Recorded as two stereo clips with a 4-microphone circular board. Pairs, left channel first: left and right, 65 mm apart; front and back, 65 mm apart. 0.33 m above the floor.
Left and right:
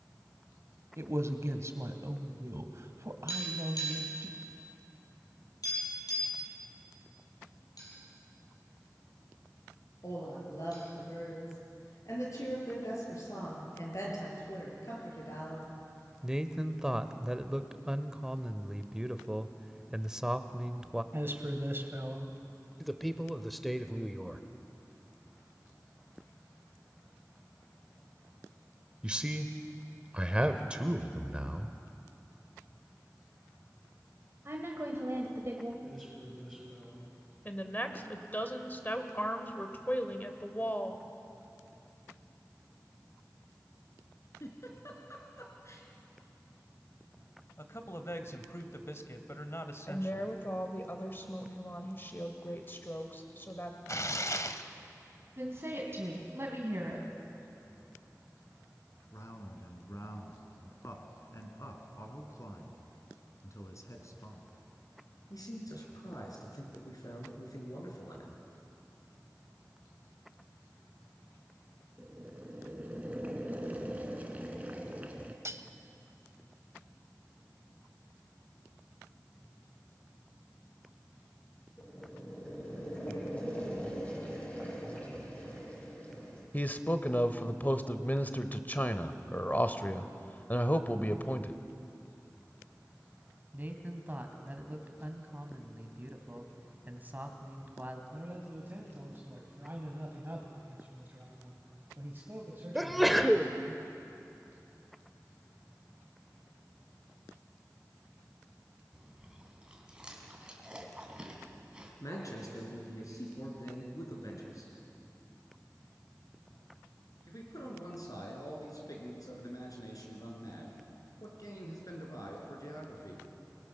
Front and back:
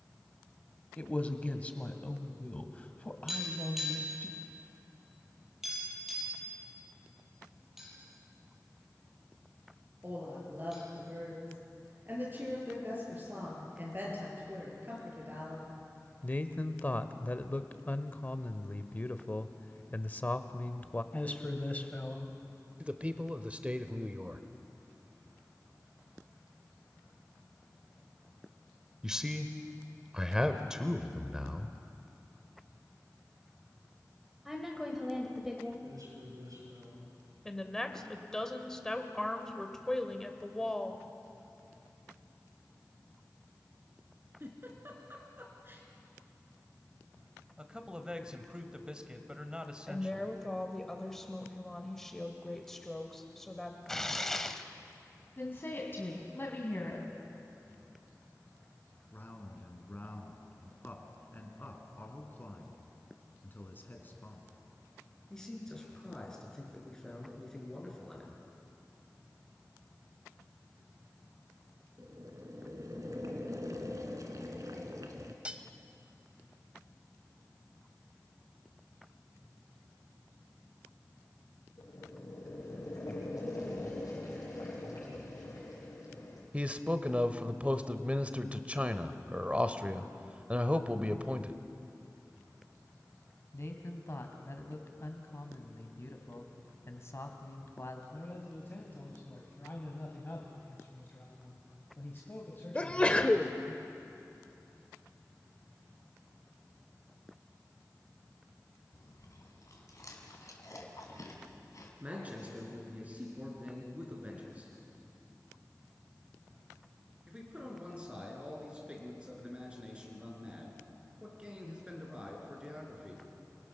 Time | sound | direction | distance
1.0 | a man speaking | 65° right | 1.7 m
3.3 | tapping | 95° left | 8 m
10.0 | a woman speaking | 125° left | 7.5 m
16.2 | a man speaking | 20° right | 0.9 m
21.1 | a man speaking | 55° right | 2.0 m
22.8 | a man speaking | straight behind | 0.9 m
29.0 | a man speaking | 120° right | 1.0 m
34.5 | a woman speaking | 95° right | 1.8 m
35.8 | a man speaking | straight behind | 8.5 m
37.5 | a woman speaking | 75° left | 1.6 m
44.4 | a giggle | 130° left | 3 m
47.6 | a man speaking | 110° left | 1.7 m
49.9 | a woman speaking | 80° left | 1.4 m
53.9 | tearing paper | 85° left | 1.0 m
55.4 | a woman speaking | 50° right | 2.5 m
59.1 | a man speaking | 60° left | 3 m
65.3 | a man speaking | 80° left | 5 m
72.0 | boiling | 155° right | 2 m
75.5 | cutlery clinking | 110° right | 1.0 m
81.8 | boiling | 25° left | 7 m
86.5 | a man speaking | 130° left | 1.0 m
93.5 | a man speaking | 35° right | 2.5 m
98.1 | a man speaking | 45° right | 2 m
102.8 | a sneeze | 5° right | 0.9 m
108.9 | chewing | 15° right | 3 m
112.0 | a man speaking | 115° left | 4 m
117.3 | a man speaking | 110° left | 5 m